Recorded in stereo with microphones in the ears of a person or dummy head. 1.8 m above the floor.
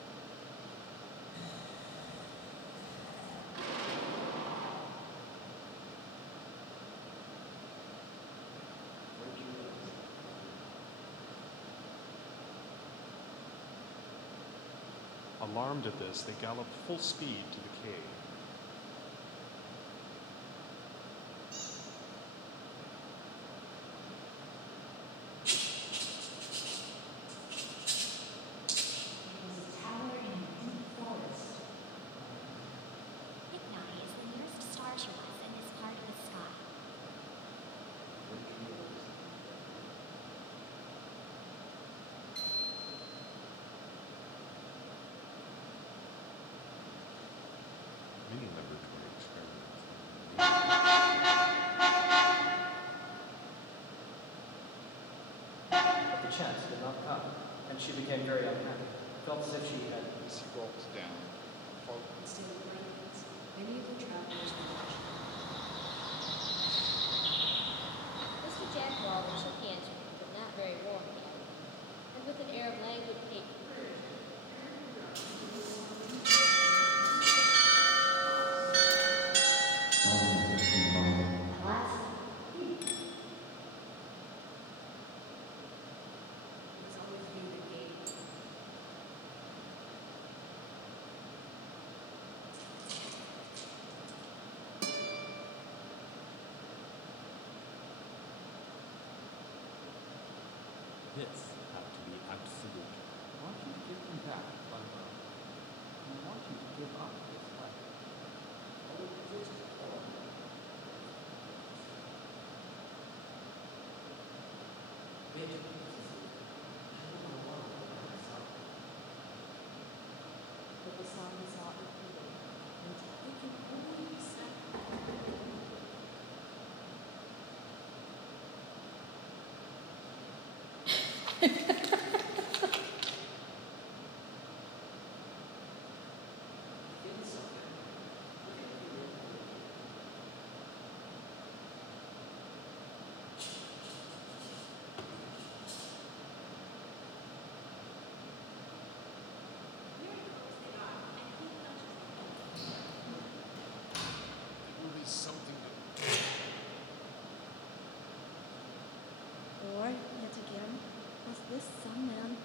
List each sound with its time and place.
1.3 s snoring: 45° left (ahead or behind), 1.3 m
3.5 s an explosion: 75° right (ahead or behind), 4 m
9.2 s a man speaking: 15° left (ahead or behind), 3 m
15.4 s a man speaking: 15° left (ahead or behind), 0.6 m
21.5 s a squeak: 25° right (ahead or behind), 6.5 m
25.4 s writing: 10° right (ahead or behind), 1.1 m
29.2 s a man speaking: 15° left (ahead or behind), 3.5 m
33.5 s a woman speaking: 70° right (ahead or behind), 1.6 m
38.3 s a man speaking: 20° right (ahead or behind), 2.5 m
42.4 s a bicycle bell: 5° left (ahead or behind), 4 m
48.3 s a man speaking: 35° left (ahead or behind), 0.6 m
50.4 s a car horn: centre (ahead or behind), 5 m
56.1 s a man speaking: 20° left (ahead or behind), 2.5 m
60.2 s a man speaking: 5° right (ahead or behind), 1.1 m
62.1 s a woman speaking: 55° right (ahead or behind), 3 m
64.3 s a bird: centre (ahead or behind), 4.5 m
68.4 s a woman speaking: 30° left (ahead or behind), 1.4 m
73.5 s a woman speaking: 20° right (ahead or behind), 6 m
75.2 s a chime: 50° right (ahead or behind), 3 m
80.0 s a man speaking: 25° left (ahead or behind), 3 m
81.5 s a woman speaking: 20° right (ahead or behind), 3 m
82.8 s a clink: 45° left (ahead or behind), 1.3 m
86.7 s a woman speaking: 40° right (ahead or behind), 2 m
88.1 s tapping: 40° right (ahead or behind), 1.3 m
92.5 s a rattle: 70° right (ahead or behind), 4 m
94.8 s a guitar: 70° right (ahead or behind), 1.8 m
101.1 s a man speaking: 35° left (ahead or behind), 0.6 m
103.3 s a man speaking: 20° right (ahead or behind), 1.3 m
108.8 s a man speaking: 35° right (ahead or behind), 6.5 m
115.3 s a man speaking: 25° left (ahead or behind), 6 m
120.8 s a woman speaking: 20° left (ahead or behind), 0.6 m
123.2 s a woman speaking: 70° left (ahead or behind), 4.5 m
124.7 s knocking: 70° right (ahead or behind), 4 m
130.9 s a giggle: 25° right (ahead or behind), 0.6 m
136.9 s a man speaking: 40° left (ahead or behind), 5 m
143.4 s writing: 30° left (ahead or behind), 4.5 m
145.0 s a thud: 30° left (ahead or behind), 1.9 m
150.0 s a woman speaking: 55° right (ahead or behind), 5 m
152.2 s footsteps: 30° left (ahead or behind), 6 m; by 154.2 s 50° left (ahead or behind), 4 m
154.6 s a man speaking: 75° left (ahead or behind), 1.0 m
156.0 s tape being pulled: 45° left (ahead or behind), 2 m
159.6 s a woman speaking: 30° left (ahead or behind), 0.7 m